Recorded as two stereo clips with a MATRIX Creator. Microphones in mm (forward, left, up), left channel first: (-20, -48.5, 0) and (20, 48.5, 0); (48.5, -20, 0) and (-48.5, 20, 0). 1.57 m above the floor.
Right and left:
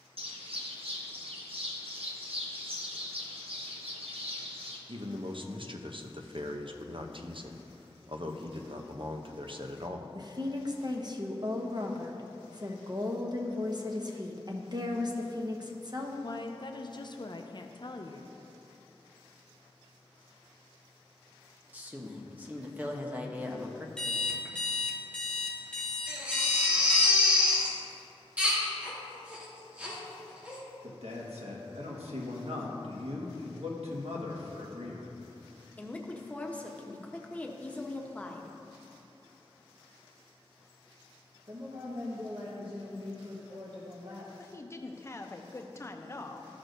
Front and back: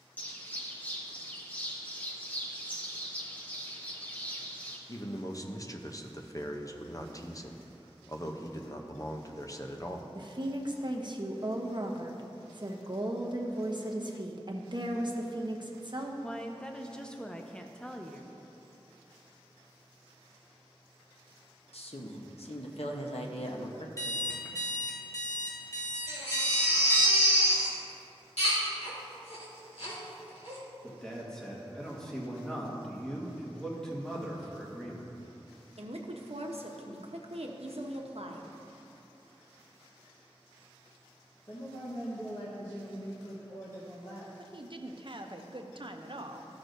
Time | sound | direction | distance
0.2 | a bird | 50° left | 1.0 m
4.9 | a man speaking | 35° left | 0.6 m
10.2 | a woman speaking | 115° left | 0.9 m
16.2 | a woman speaking | 100° right | 0.6 m
21.7 | a man speaking | 5° right | 0.9 m
24.0 | an alarm clock | 35° right | 1.2 m
26.1 | a baby crying | 10° right | 2 m
30.8 | a man speaking | 60° left | 1.4 m
35.8 | a woman speaking | 170° left | 0.9 m
41.5 | a woman speaking | 30° left | 1.3 m
44.4 | a woman speaking | 175° right | 0.6 m